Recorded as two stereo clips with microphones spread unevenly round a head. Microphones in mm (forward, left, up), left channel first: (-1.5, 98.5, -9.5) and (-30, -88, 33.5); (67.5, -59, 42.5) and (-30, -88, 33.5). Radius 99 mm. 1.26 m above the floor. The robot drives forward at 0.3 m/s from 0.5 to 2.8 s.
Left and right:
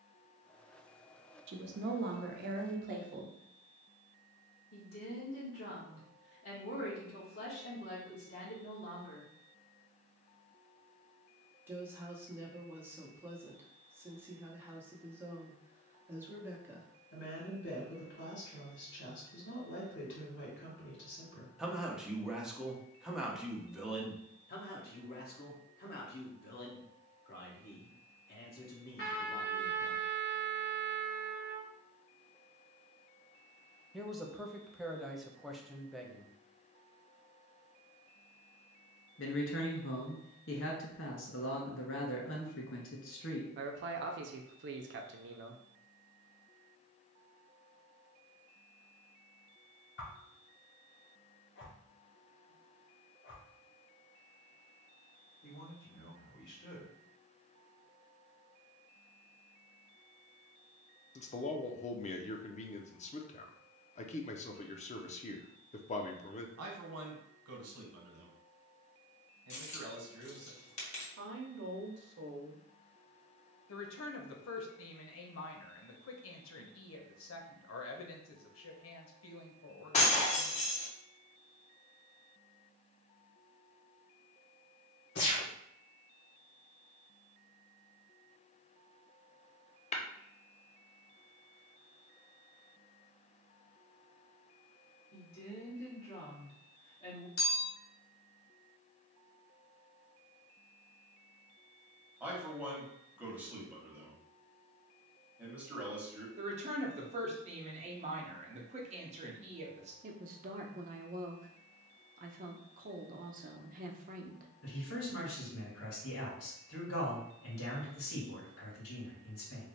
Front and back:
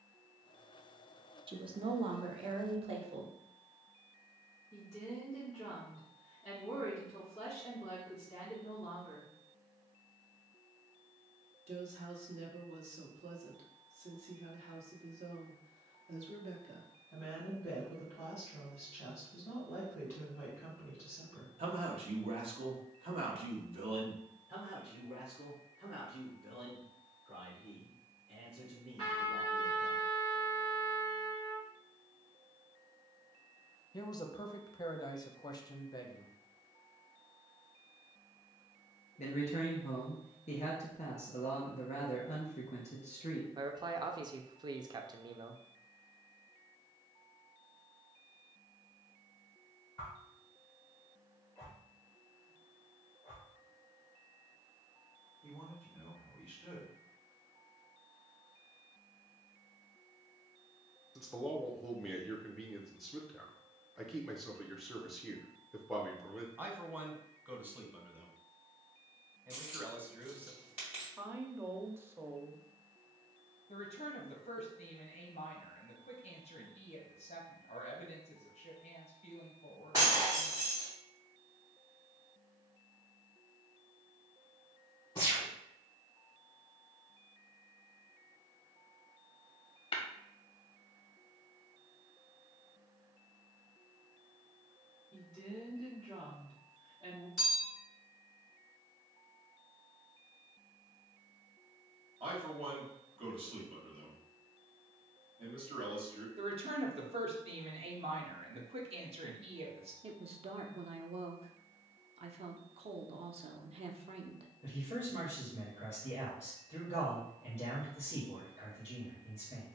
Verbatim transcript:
She was no longer airily playful. He dinned and drummed, and worried until flesh and blood could stand it no longer. Joe's house never was so pleasant since he got a house of his own as Rebecca. A man in bed with a plaster on his chest was not likely to invite company to supper. Come out, you rascal! Come out, you villain! Come out, you rascal! Come out, you villain! Cried he. Answer to me for what we have done. Here was a perfect paradise of question begging. In returning home, he had to pass along the rather unfrequented street. A reply obviously pleased Captain Nemo. He wanted to know how he stood. Since the law won't hold me at your convenience in Smithtown, I keep myself at your service here, if bobbing permits. I, for one, go to sleep under them. And Mister Ellis drew some... Kind old soul. The return of the first theme in A minor and the quick answer in E at the second are evidences of ship hands feeling forward. He dinned and drummed, and... I, for one, go to sleep under them. And Mister Ellis drew... The return of the first theme in A minor and the quick answer in E at the... It was dark when I awoke. I felt cold also and half frightened. But he first marched his men across the Alps, through Gaul, and down to the seaboard of Carthagena in Spain.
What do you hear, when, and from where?
1.5 s a woman speaking: 125° right, 0.7 m; by 3.3 s 145° right, 1.0 m
4.7 s a woman speaking: 85° left, 1.5 m
11.7 s a woman speaking: straight behind, 0.9 m
17.1 s a woman speaking: 90° left, 1.9 m
21.6 s a man speaking: 170° left, 0.8 m
24.5 s a man speaking: 115° left, 1.1 m
29.0 s a trumpet: 120° left, 1.7 m
33.9 s a man speaking: 10° left, 0.5 m
39.2 s a man speaking: 55° left, 1.2 m
43.5 s a man speaking: 125° right, 0.5 m
50.0 s a whoosh: 95° left, 0.9 m
55.4 s a man speaking: 100° left, 1.9 m
61.1 s a man speaking: 110° left, 0.5 m
66.6 s a man speaking: 90° right, 1.0 m
69.5 s a dropped coin: 125° left, 1.1 m
71.2 s a woman speaking: 105° right, 0.7 m
73.7 s a woman speaking: 60° left, 0.7 m
79.9 s breaking glass: 135° left, 0.7 m
85.2 s a gunshot: 70° left, 1.1 m
89.9 s tapping: 45° left, 0.5 m
95.1 s a woman speaking: 120° left, 1.3 m
97.4 s a bell: 110° left, 1.4 m
102.2 s a man speaking: 175° left, 1.3 m
106.4 s a woman speaking: 155° right, 0.9 m
110.0 s a woman speaking: 145° right, 0.7 m
114.6 s a man speaking: 65° left, 1.7 m